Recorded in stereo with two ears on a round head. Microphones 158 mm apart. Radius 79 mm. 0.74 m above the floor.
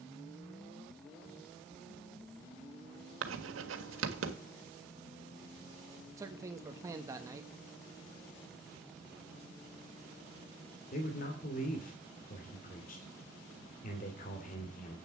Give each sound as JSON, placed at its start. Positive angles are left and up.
{"t": 3.2, "sound": "writing", "side_deg": -85, "distance_m": 1.4}
{"t": 6.2, "sound": "a man speaking", "side_deg": -15, "distance_m": 1.0}
{"t": 10.9, "sound": "a man speaking", "side_deg": 50, "distance_m": 2.0}